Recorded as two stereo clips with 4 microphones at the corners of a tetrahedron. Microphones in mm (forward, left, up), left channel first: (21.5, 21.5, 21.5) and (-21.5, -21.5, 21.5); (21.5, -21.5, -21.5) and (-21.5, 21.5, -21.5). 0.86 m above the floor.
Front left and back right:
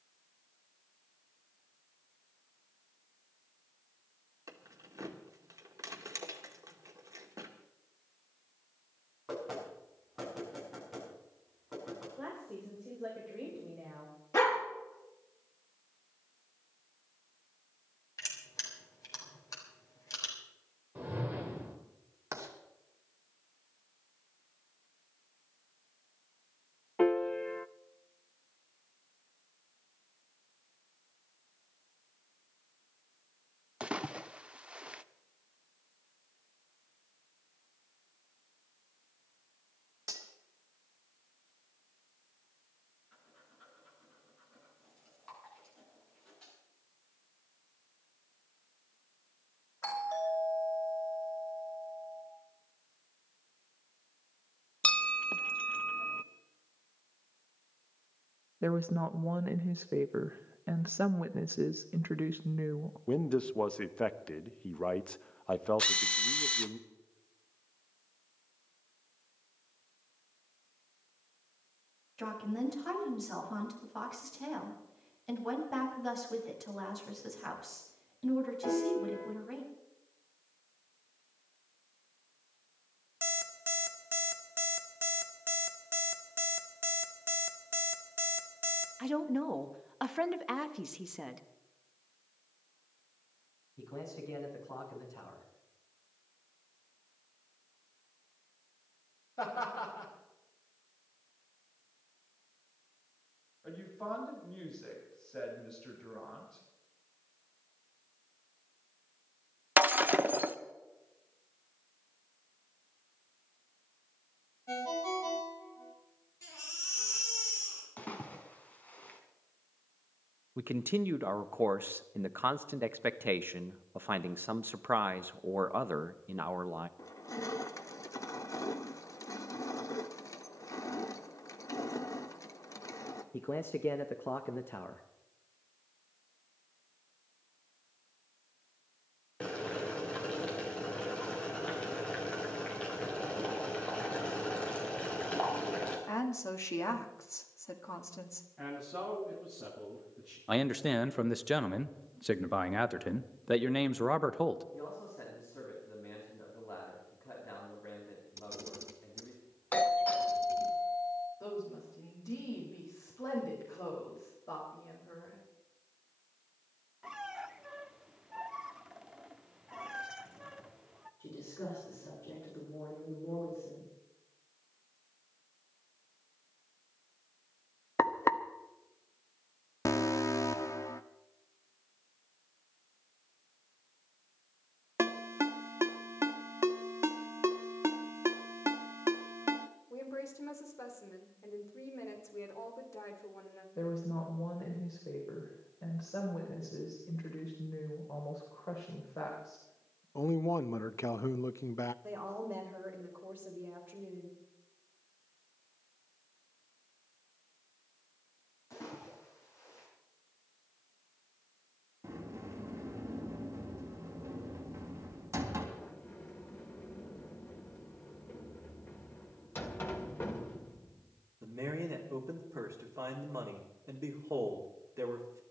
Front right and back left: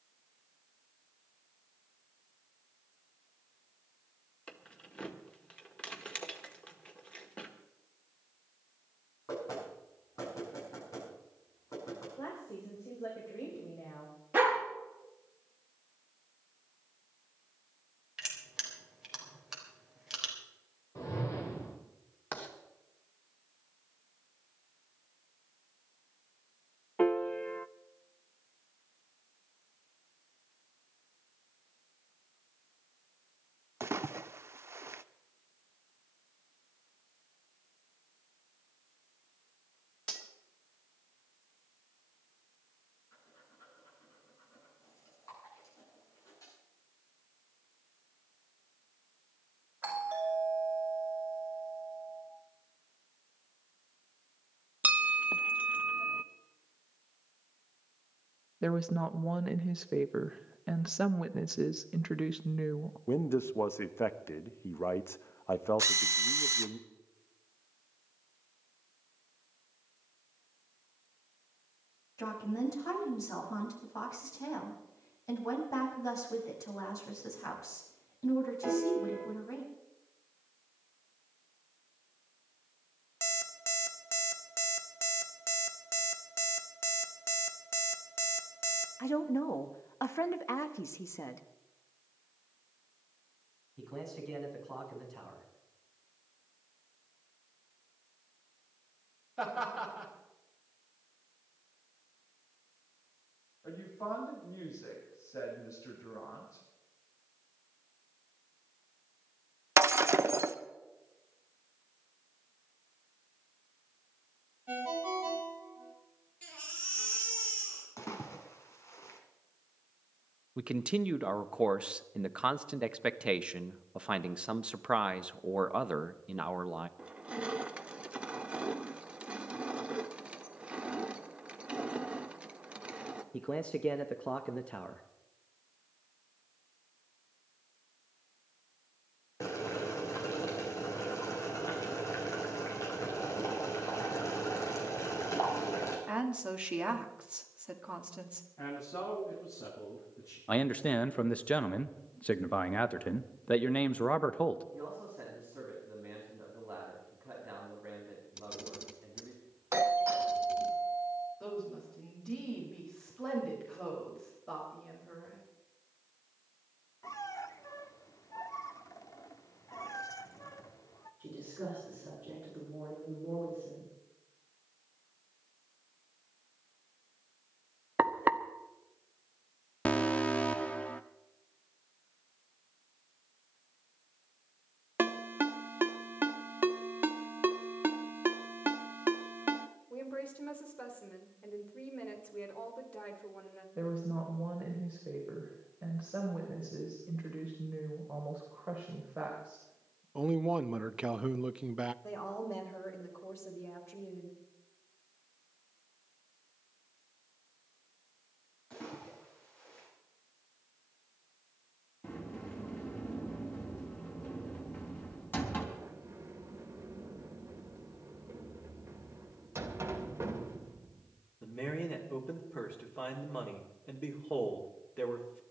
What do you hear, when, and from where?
4.5 s keys jangling: 115° right, 1.7 m
9.3 s knocking: 45° right, 8 m
12.2 s a woman speaking: 60° right, 3.5 m
14.3 s a dog barking: 75° left, 6.5 m
18.2 s crushing: 55° left, 4 m
20.9 s a whoosh: 70° right, 3 m
22.3 s writing: 100° right, 2.5 m
27.0 s a piano: 10° right, 0.5 m
33.8 s a splash: 160° left, 0.6 m
40.1 s cutlery clinking: 120° right, 2 m
43.1 s breathing: 30° right, 9.5 m
49.8 s a doorbell: 75° left, 7 m
54.8 s a bell: 100° left, 0.7 m
58.6 s a woman speaking: 155° right, 0.5 m
63.1 s a man speaking: 25° right, 0.6 m
65.8 s a drill: 115° left, 0.5 m
72.2 s a woman speaking: 45° right, 5.5 m
78.6 s a piano: 45° left, 4 m
83.2 s an alarm clock: 85° right, 1.4 m
89.0 s a woman speaking: 55° right, 1.1 m
93.8 s a man speaking: 40° left, 6 m
99.4 s laughter: 50° left, 5 m
103.6 s a woman speaking: 35° right, 5 m
109.8 s breaking glass: 170° left, 0.7 m
114.7 s a ringtone: 75° left, 4 m
116.4 s a baby crying: 20° left, 5 m
118.0 s a splash: 15° right, 2.5 m
120.6 s a man speaking: 165° right, 0.7 m
127.0 s crushing: 65° left, 0.9 m
133.3 s a man speaking: 15° left, 0.9 m
139.4 s boiling: 25° right, 4 m
146.1 s a woman speaking: 65° left, 1.9 m
148.6 s a man speaking: 45° right, 8.5 m
150.5 s a man speaking: 50° right, 0.6 m
154.7 s a man speaking: 80° left, 6 m
158.4 s a camera shutter: 155° right, 1.8 m
159.7 s a doorbell: 100° left, 4 m
161.4 s a woman speaking: 30° left, 5 m
167.0 s a squeak: 55° right, 0.9 m
171.2 s a woman speaking: 75° left, 9 m
178.0 s frying: 80° left, 0.9 m
179.8 s an alarm: 20° left, 0.8 m
185.0 s a ringtone: 175° right, 1.1 m
189.9 s a woman speaking: 20° left, 3 m
193.8 s a woman speaking: 70° left, 3 m
200.2 s a man speaking: 65° left, 0.5 m
202.0 s a woman speaking: 80° right, 4.5 m
208.7 s a splash: 25° left, 9.5 m
212.0 s a sliding door: 100° right, 3 m
215.7 s a sliding door: 95° left, 2 m
221.4 s a man speaking: 100° right, 2.5 m